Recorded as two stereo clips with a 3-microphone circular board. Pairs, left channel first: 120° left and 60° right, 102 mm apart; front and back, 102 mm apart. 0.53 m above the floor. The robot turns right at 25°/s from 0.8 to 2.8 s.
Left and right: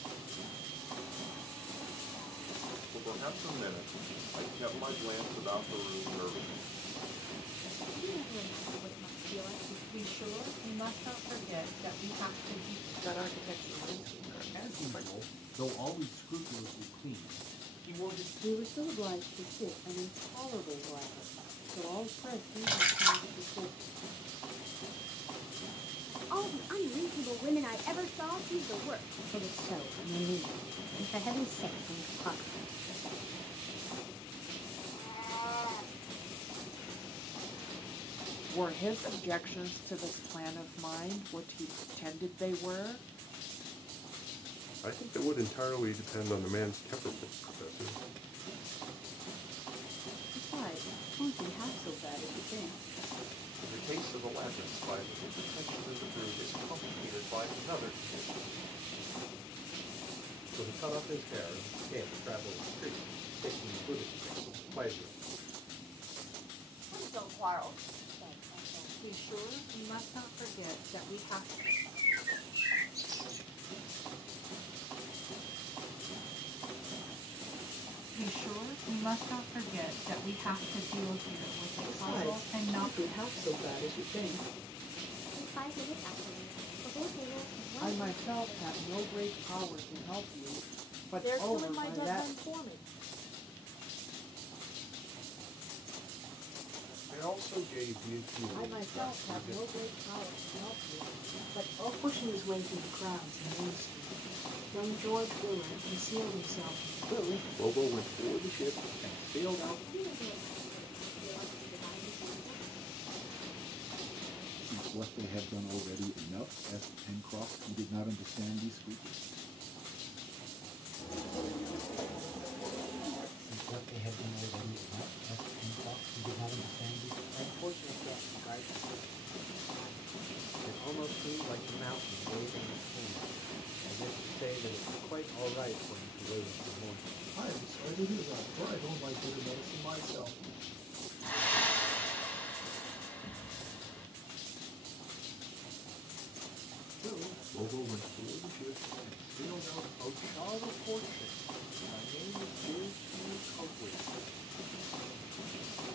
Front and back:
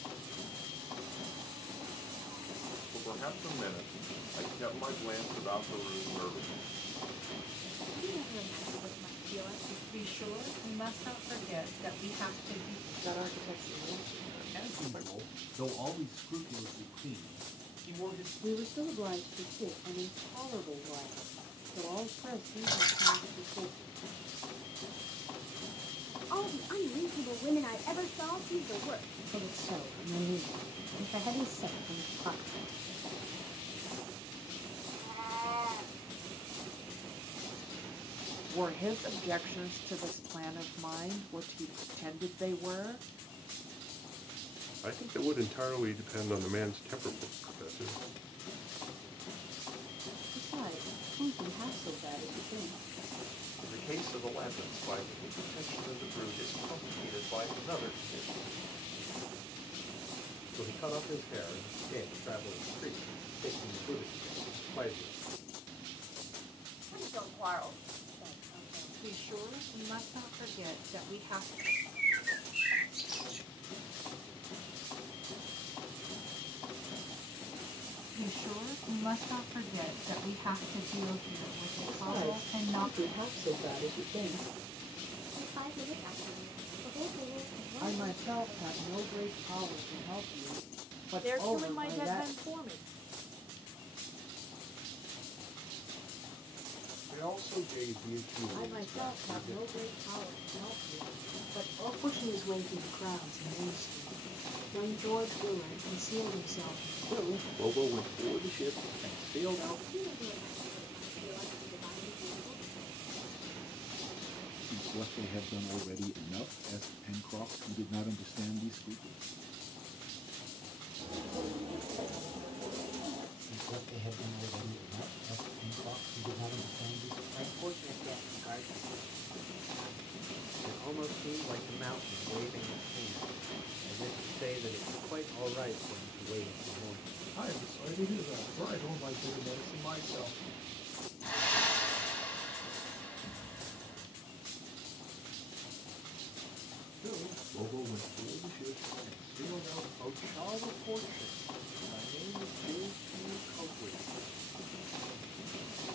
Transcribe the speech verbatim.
For perhaps a minute, I kept my glance about the room nervously. You don't really have to wait much, Felix. Be sure you must not forget that we have to keep that architecture and people, though always scrupulously clean. He wore his we were still obliged to sit an intolerable while, so all Fred's usual time to sit. All the unreasonable women I ever saw seemed the worst. It is so, Marie. And for heaven's sake, don't cry. Were his objections to this plan of mine what he pretended they were? I think that would entirely depend on the man's temperament, Professor. Besides, it won't be half so bad as you think. In the case of the Lambent spider, the protection of the brood is complicated by another condition. So he cut off his hair and became a traveling priest, taking the Buddhist faith with pleasure. Please don't quarrel. Say, calm down. Be sure we must not forget that we have to. Be sure we must not forget that we have to deal here with a puzzle and not be half so bad as you think. Just five minutes afterward, the whole table was one. I myself have no great power to help you, but they're killing my dead men for me. I also gave the Athenians I myself have no great power to help you, but oh. Pushing his way through the crowds in Main Street, young George Willard concealed himself in the. Well, Lobo went aboard the ship and sailed out. Have you ever imagined what it must feel like to be divinely beautiful? Isn't what they have done already enough? Asked Pencroft, who did not understand these scruples. Isn't what they have done already enough? Asked Pencroft, who did not understand these. My unfortunate death regards me with tenderness and kindness. It almost seemed like the mountain waving its hand, as if to say that it was quite all right for him to wait until morning. I am sorry to hear that, for I don't like bitter medicine myself. Well, Lobo went aboard the ship and sailed out. O child of fortune, thy name is J Q Coakley.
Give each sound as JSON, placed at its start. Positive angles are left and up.
{"t": 2.9, "sound": "a man speaking", "azimuth_deg": -65, "distance_m": 1.2}
{"t": 7.9, "sound": "a woman speaking", "azimuth_deg": 110, "distance_m": 0.7}
{"t": 9.9, "sound": "a woman speaking", "azimuth_deg": -100, "distance_m": 3.0}
{"t": 12.9, "sound": "a woman speaking", "azimuth_deg": -170, "distance_m": 1.3}
{"t": 14.5, "sound": "a man speaking", "azimuth_deg": 100, "distance_m": 1.2}
{"t": 18.4, "sound": "a woman speaking", "azimuth_deg": 120, "distance_m": 0.8}
{"t": 22.7, "sound": "a splash", "azimuth_deg": 5, "distance_m": 1.1}
{"t": 26.1, "sound": "a woman speaking", "azimuth_deg": 15, "distance_m": 0.7}
{"t": 29.3, "sound": "a woman speaking", "azimuth_deg": -170, "distance_m": 0.9}
{"t": 34.9, "sound": "a cat meowing", "azimuth_deg": 155, "distance_m": 1.3}
{"t": 38.5, "sound": "a woman speaking", "azimuth_deg": 155, "distance_m": 0.6}
{"t": 44.8, "sound": "a man speaking", "azimuth_deg": 115, "distance_m": 0.8}
{"t": 50.4, "sound": "a woman speaking", "azimuth_deg": -170, "distance_m": 1.2}
{"t": 53.6, "sound": "a man speaking", "azimuth_deg": -85, "distance_m": 2.0}
{"t": 60.6, "sound": "a man speaking", "azimuth_deg": -25, "distance_m": 1.1}
{"t": 66.9, "sound": "a woman speaking", "azimuth_deg": -110, "distance_m": 2.5}
{"t": 69.0, "sound": "a woman speaking", "azimuth_deg": 160, "distance_m": 1.5}
{"t": 71.6, "sound": "a bird", "azimuth_deg": -95, "distance_m": 0.9}
{"t": 78.2, "sound": "a woman speaking", "azimuth_deg": -140, "distance_m": 2.5}
{"t": 81.9, "sound": "a woman speaking", "azimuth_deg": -150, "distance_m": 2.0}
{"t": 85.4, "sound": "a woman speaking", "azimuth_deg": -170, "distance_m": 0.8}
{"t": 87.8, "sound": "a woman speaking", "azimuth_deg": -170, "distance_m": 0.7}
{"t": 91.2, "sound": "a woman speaking", "azimuth_deg": 110, "distance_m": 0.9}
{"t": 97.1, "sound": "a man speaking", "azimuth_deg": -155, "distance_m": 3.0}
{"t": 98.5, "sound": "a woman speaking", "azimuth_deg": -105, "distance_m": 2.0}
{"t": 102.0, "sound": "a woman speaking", "azimuth_deg": -20, "distance_m": 1.2}
{"t": 107.1, "sound": "a man speaking", "azimuth_deg": 110, "distance_m": 0.7}
{"t": 109.8, "sound": "a woman speaking", "azimuth_deg": 115, "distance_m": 1.1}
{"t": 114.6, "sound": "a man speaking", "azimuth_deg": -75, "distance_m": 0.7}
{"t": 121.0, "sound": "footsteps", "azimuth_deg": 170, "distance_m": 1.5}
{"t": 123.4, "sound": "a man speaking", "azimuth_deg": -160, "distance_m": 3.0}
{"t": 127.3, "sound": "a man speaking", "azimuth_deg": 145, "distance_m": 1.2}
{"t": 130.6, "sound": "a man speaking", "azimuth_deg": 100, "distance_m": 0.8}
{"t": 137.3, "sound": "a man speaking", "azimuth_deg": -90, "distance_m": 2.5}
{"t": 141.2, "sound": "breathing", "azimuth_deg": 60, "distance_m": 1.2}
{"t": 147.0, "sound": "a man speaking", "azimuth_deg": -160, "distance_m": 3.0}
{"t": 150.0, "sound": "a man speaking", "azimuth_deg": 145, "distance_m": 0.9}